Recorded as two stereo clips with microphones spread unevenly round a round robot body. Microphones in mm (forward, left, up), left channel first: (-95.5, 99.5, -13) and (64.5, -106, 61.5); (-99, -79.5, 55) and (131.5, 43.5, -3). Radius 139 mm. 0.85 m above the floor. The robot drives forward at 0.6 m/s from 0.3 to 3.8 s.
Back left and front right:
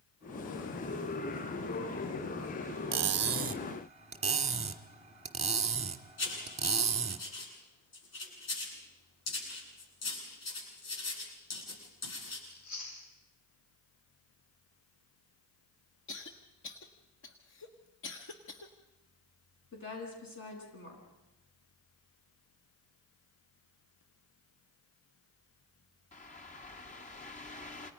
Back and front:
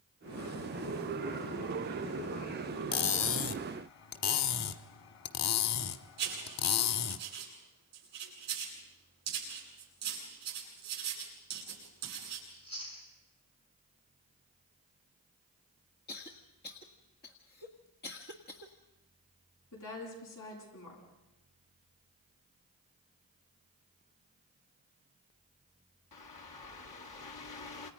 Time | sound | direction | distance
2.9 | cutlery clinking | 100° right | 1.3 m
6.2 | writing | 85° left | 9 m
12.5 | chewing | 135° left | 8.5 m
16.1 | a cough | 150° left | 1.7 m
19.7 | a woman speaking | 170° left | 9 m
26.1 | a bird | 175° right | 1.9 m